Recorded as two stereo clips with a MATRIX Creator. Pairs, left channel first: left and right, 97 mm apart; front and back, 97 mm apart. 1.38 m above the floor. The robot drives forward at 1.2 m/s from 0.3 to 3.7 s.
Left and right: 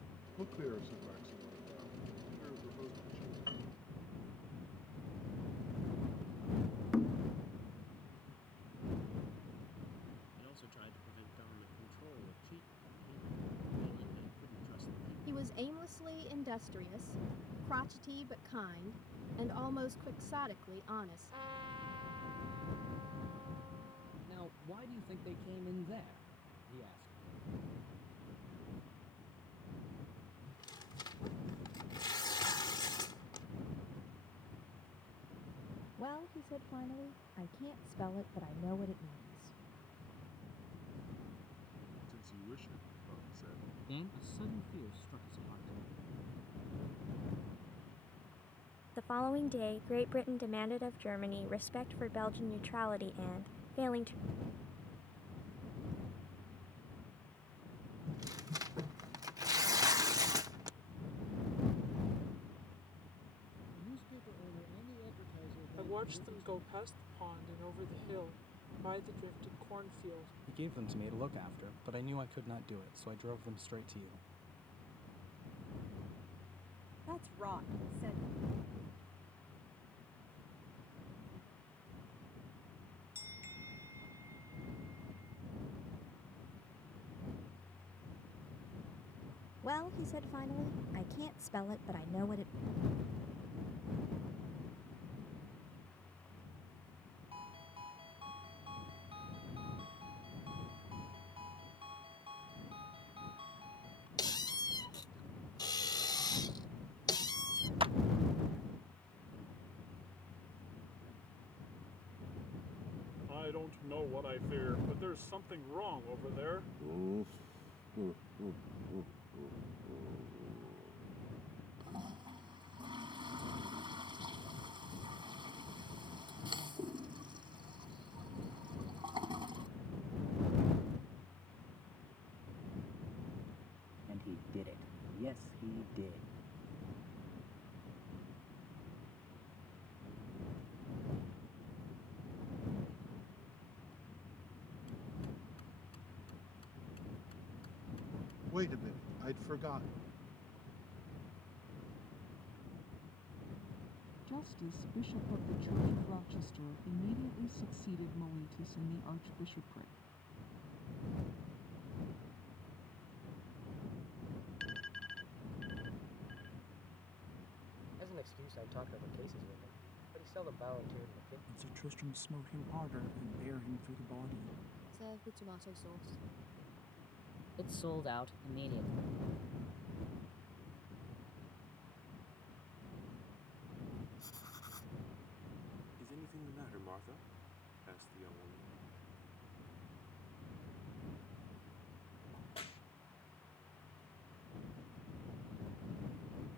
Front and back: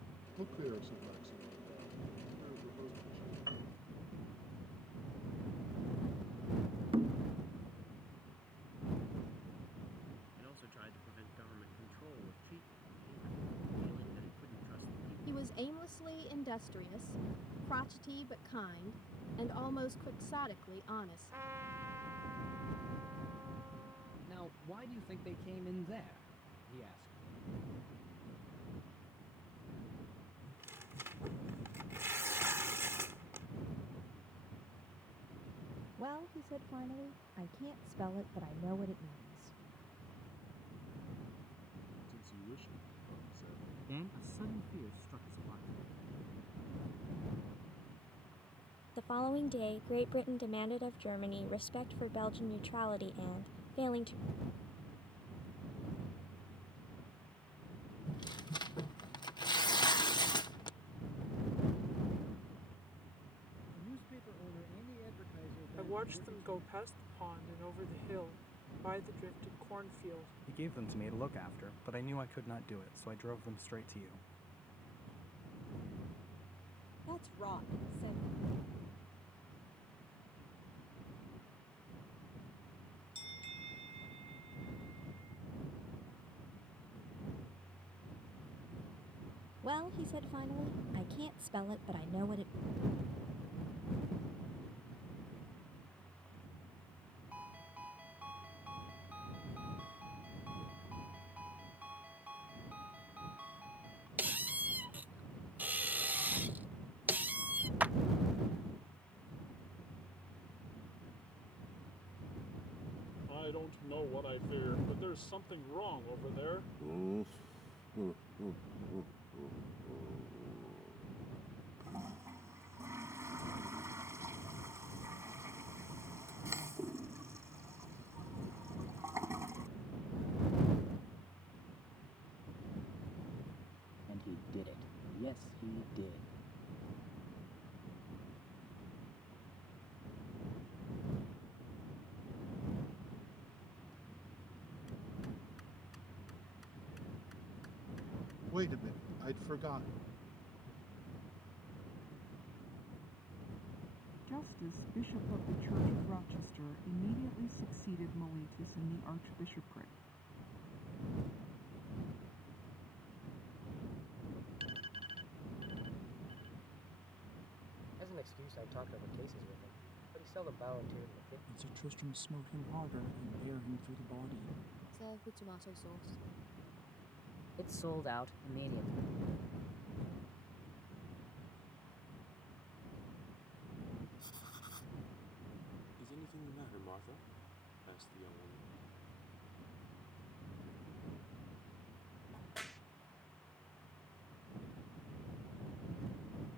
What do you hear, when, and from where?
0.4 s a man speaking: 155° left; by 3.4 s 175° left
3.5 s a piano: 130° right
6.9 s knocking: 175° right
10.4 s a man speaking: 110° left
15.3 s a woman speaking: 45° right
21.3 s a trumpet: 120° right
24.3 s a man speaking: 95° right
30.5 s tearing paper: 120° left
36.0 s a woman speaking: 130° left
42.1 s a man speaking: 5° left
43.9 s a man speaking: 115° left
49.0 s a woman speaking: 20° left
58.1 s tearing paper: 40° right
63.7 s a man speaking: 70° left
65.8 s a woman speaking: 115° right
70.5 s a man speaking: 70° right
77.1 s a woman speaking: 20° right
83.2 s a bell: 150° right
89.6 s a woman speaking: 145° left
97.3 s a ringtone: 105° right
104.2 s a squeak: 115° left
107.8 s a clap: 105° right
113.3 s a man speaking: 25° right
116.8 s laughter: 95° right
121.8 s a toilet flushing: 120° right
134.1 s a man speaking: 30° right
143.8 s a bell: 90° left
148.5 s a man speaking: 135° right
154.3 s a woman speaking: 70° left
164.6 s an alarm: 175° left
168.0 s a man speaking: 135° right
171.5 s a woman speaking: 155° right
174.9 s a woman speaking: 45° right
177.6 s a man speaking: 60° left
184.2 s writing: 40° left
186.0 s a man speaking: 25° right
192.3 s a crack: 85° left